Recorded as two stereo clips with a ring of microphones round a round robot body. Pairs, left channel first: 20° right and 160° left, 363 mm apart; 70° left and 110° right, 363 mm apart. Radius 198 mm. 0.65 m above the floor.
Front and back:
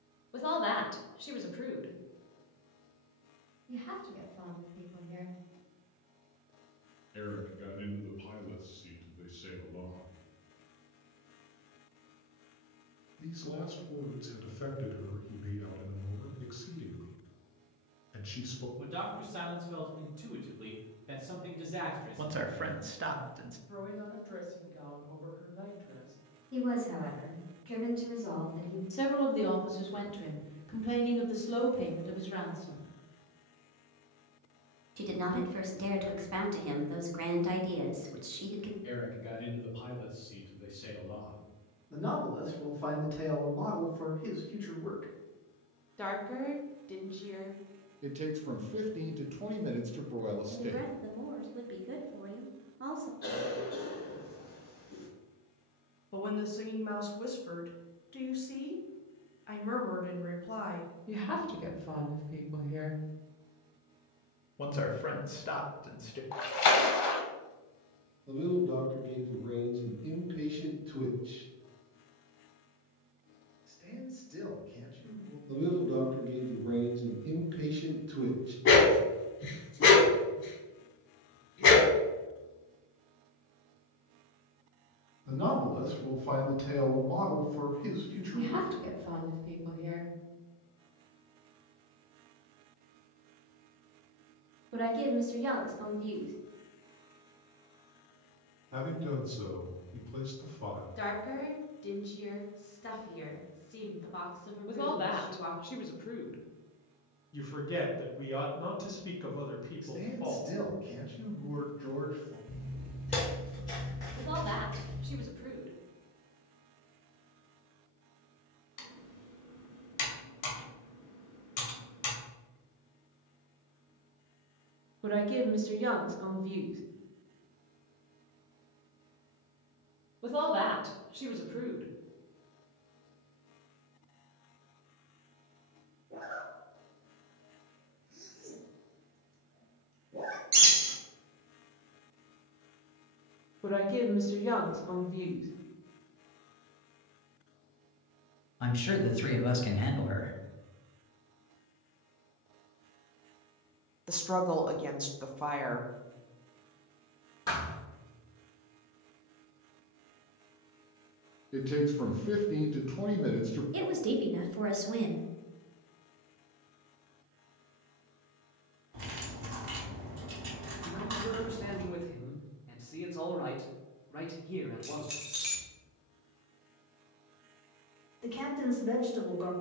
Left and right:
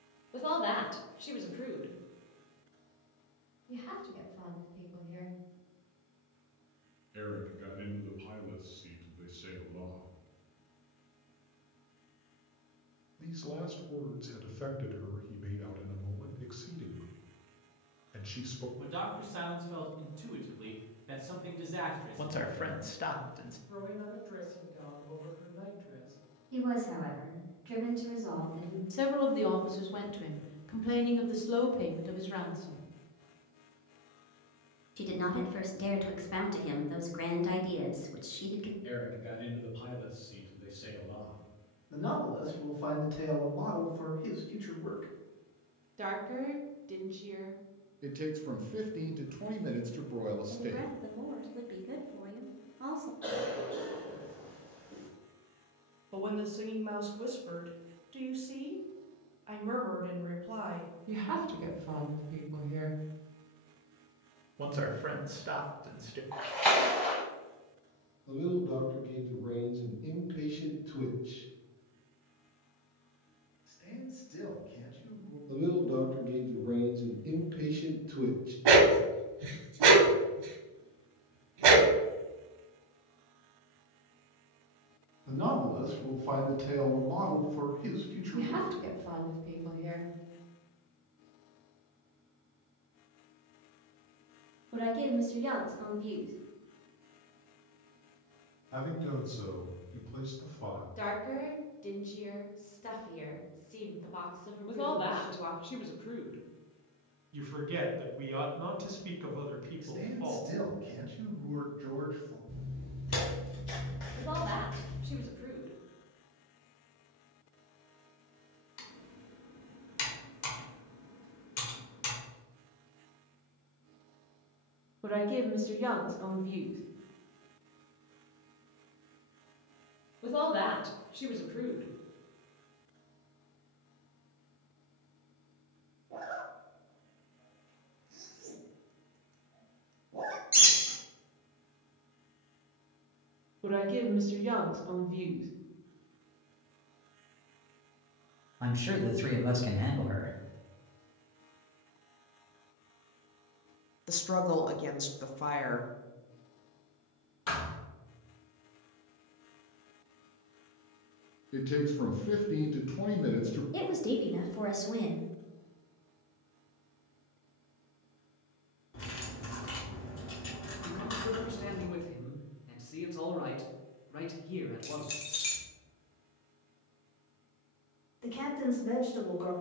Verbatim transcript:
With all that, she was a prude. You have to get fond of people here. Eric got into the pilot's seat and they sailed on. These last words had affected her, he made out in a moment, exceedingly. And she spoke. But Doctor Silence felt intuitively that something disastrous. Once our friend stopped and throwing on a dressing gown over her nightdress. He was, however, driven to resolve that he. Several of the officers went to him, complaining of the slow payment of his ransom. She did not at first dare to expound to him those grand ideas which she had. Eric got into the pilot's seat and they sailed on. The novelist will find the tale a model for his future work. Darker, dingier. It takes from fifteen to twenty minutes to broil a steak. And a breath of the moors would be good for you, also. But when the Singing Mouse whispered, "Do you see?" I murmured in reply, "You have to get fond of people here." Once our friend stopped and stared. The little doctor gave the reins an impatient twitch. Stand still, can't you? The little doctor gave the reins an impatient twitch. The novelist will find the tale a model for his future work. You have to get fond of people here. Would I give Mister Young some views? Having done so, he placed the file. Darker, dingier, stuffier seemed the box of a With all that, she, walked she was a prude. You forget that we ought not to speak of other people's Stand faults. Still, can't you, roared George. With all that, she was a prude. Would I give Mister Young's own views? With all that, she was a prude. Would I give Mister Young's own views? I'm sure the three of us can handle her. The struggle against the fire. It takes from fifteen to twenty minutes to... It was deep enough for a swim. You come to an understanding with him and see it's all right, right here at once. The captain's vegetable garden.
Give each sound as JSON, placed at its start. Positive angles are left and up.
{"t": 0.3, "sound": "a woman speaking", "azimuth_deg": 10, "distance_m": 0.9}
{"t": 3.7, "sound": "a woman speaking", "azimuth_deg": 90, "distance_m": 1.5}
{"t": 7.1, "sound": "a man speaking", "azimuth_deg": -75, "distance_m": 1.1}
{"t": 13.2, "sound": "a man speaking", "azimuth_deg": -20, "distance_m": 0.8}
{"t": 18.8, "sound": "a man speaking", "azimuth_deg": -145, "distance_m": 0.8}
{"t": 22.2, "sound": "a man speaking", "azimuth_deg": 120, "distance_m": 0.6}
{"t": 23.7, "sound": "a woman speaking", "azimuth_deg": 30, "distance_m": 1.8}
{"t": 26.5, "sound": "a woman speaking", "azimuth_deg": -130, "distance_m": 1.4}
{"t": 28.9, "sound": "a woman speaking", "azimuth_deg": 50, "distance_m": 0.9}
{"t": 35.0, "sound": "a woman speaking", "azimuth_deg": 120, "distance_m": 0.9}
{"t": 38.8, "sound": "a man speaking", "azimuth_deg": 15, "distance_m": 1.3}
{"t": 41.9, "sound": "a man speaking", "azimuth_deg": 65, "distance_m": 1.9}
{"t": 46.0, "sound": "a woman speaking", "azimuth_deg": -100, "distance_m": 0.6}
{"t": 48.0, "sound": "a man speaking", "azimuth_deg": -150, "distance_m": 0.5}
{"t": 50.5, "sound": "a woman speaking", "azimuth_deg": -160, "distance_m": 0.7}
{"t": 53.2, "sound": "a cough", "azimuth_deg": -15, "distance_m": 1.2}
{"t": 56.1, "sound": "a woman speaking", "azimuth_deg": -55, "distance_m": 0.8}
{"t": 61.1, "sound": "a woman speaking", "azimuth_deg": -110, "distance_m": 0.7}
{"t": 64.6, "sound": "a man speaking", "azimuth_deg": -70, "distance_m": 0.6}
{"t": 66.3, "sound": "a splash", "azimuth_deg": -20, "distance_m": 0.7}
{"t": 68.3, "sound": "a man speaking", "azimuth_deg": 85, "distance_m": 1.9}
{"t": 73.7, "sound": "a man speaking", "azimuth_deg": 65, "distance_m": 1.8}
{"t": 75.5, "sound": "a man speaking", "azimuth_deg": -165, "distance_m": 1.0}
{"t": 78.7, "sound": "a dog barking", "azimuth_deg": -85, "distance_m": 0.6}
{"t": 85.2, "sound": "a man speaking", "azimuth_deg": 180, "distance_m": 1.7}
{"t": 88.3, "sound": "a woman speaking", "azimuth_deg": -130, "distance_m": 1.2}
{"t": 94.7, "sound": "a woman speaking", "azimuth_deg": 175, "distance_m": 1.3}
{"t": 98.7, "sound": "a man speaking", "azimuth_deg": 100, "distance_m": 1.3}
{"t": 101.0, "sound": "a woman speaking", "azimuth_deg": 15, "distance_m": 1.1}
{"t": 104.7, "sound": "a woman speaking", "azimuth_deg": 10, "distance_m": 0.5}
{"t": 107.3, "sound": "a woman speaking", "azimuth_deg": -100, "distance_m": 1.0}
{"t": 109.8, "sound": "a man speaking", "azimuth_deg": -110, "distance_m": 0.8}
{"t": 112.5, "sound": "footsteps", "azimuth_deg": -30, "distance_m": 0.6}
{"t": 114.2, "sound": "a woman speaking", "azimuth_deg": 165, "distance_m": 1.0}
{"t": 118.8, "sound": "typing on a keyboard", "azimuth_deg": 20, "distance_m": 1.0}
{"t": 125.0, "sound": "a woman speaking", "azimuth_deg": 170, "distance_m": 0.7}
{"t": 130.2, "sound": "a woman speaking", "azimuth_deg": 100, "distance_m": 1.2}
{"t": 136.1, "sound": "a zipper", "azimuth_deg": -135, "distance_m": 0.6}
{"t": 140.5, "sound": "a bird", "azimuth_deg": 165, "distance_m": 1.0}
{"t": 143.6, "sound": "a woman speaking", "azimuth_deg": -90, "distance_m": 0.7}
{"t": 148.6, "sound": "a man speaking", "azimuth_deg": -35, "distance_m": 0.7}
{"t": 154.1, "sound": "a woman speaking", "azimuth_deg": 75, "distance_m": 0.5}
{"t": 157.5, "sound": "a thud", "azimuth_deg": 60, "distance_m": 1.5}
{"t": 161.5, "sound": "a man speaking", "azimuth_deg": 65, "distance_m": 0.6}
{"t": 163.7, "sound": "a woman speaking", "azimuth_deg": 145, "distance_m": 0.7}
{"t": 168.9, "sound": "cutlery clinking", "azimuth_deg": 125, "distance_m": 1.1}
{"t": 170.8, "sound": "a man speaking", "azimuth_deg": 55, "distance_m": 0.8}
{"t": 174.8, "sound": "keys jangling", "azimuth_deg": 70, "distance_m": 0.9}
{"t": 178.2, "sound": "a woman speaking", "azimuth_deg": 70, "distance_m": 2.0}